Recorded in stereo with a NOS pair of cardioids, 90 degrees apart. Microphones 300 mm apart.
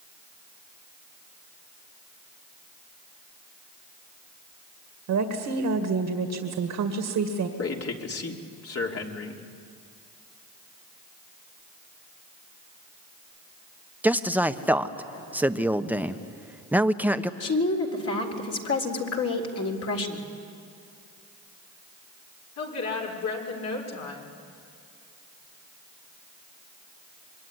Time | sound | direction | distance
5.1 | a woman speaking | 70° right | 2.0 m
7.6 | a man speaking | 50° left | 3.5 m
14.0 | a man speaking | 5° right | 1.2 m
17.4 | a woman speaking | 50° left | 4 m
22.6 | a woman speaking | 65° left | 5.5 m